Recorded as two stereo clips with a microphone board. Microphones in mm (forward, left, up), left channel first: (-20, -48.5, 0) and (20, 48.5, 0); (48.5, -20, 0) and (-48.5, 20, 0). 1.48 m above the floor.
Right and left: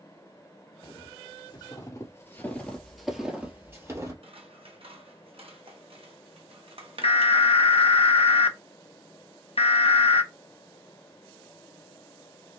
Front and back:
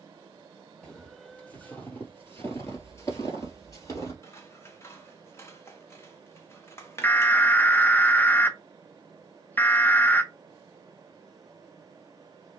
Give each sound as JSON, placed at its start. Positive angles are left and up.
{"t": 0.8, "sound": "footsteps", "azimuth_deg": -100, "distance_m": 2.5}
{"t": 4.2, "sound": "scissors", "azimuth_deg": 40, "distance_m": 1.0}
{"t": 7.0, "sound": "an alarm", "azimuth_deg": -95, "distance_m": 0.5}